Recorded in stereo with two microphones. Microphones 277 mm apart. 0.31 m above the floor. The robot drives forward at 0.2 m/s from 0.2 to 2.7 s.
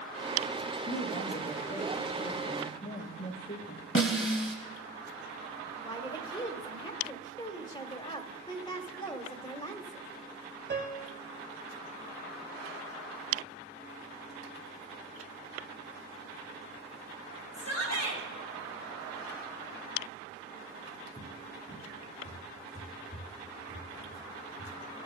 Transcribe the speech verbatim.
Why did Achilles and Hector kill each other out with fast blows of their lances?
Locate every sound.
0.9 s a woman speaking: 35° left (ahead or behind), 1.0 m; by 3.9 s 30° left (ahead or behind), 1.1 m
4.0 s a snare drum: 45° left (ahead or behind), 1.7 m
5.8 s a woman speaking: 15° left (ahead or behind), 1.2 m
10.7 s a piano: 45° right (ahead or behind), 0.7 m
17.5 s a shout: 55° left (ahead or behind), 4.5 m
21.2 s a cupboard door: 35° left (ahead or behind), 2.5 m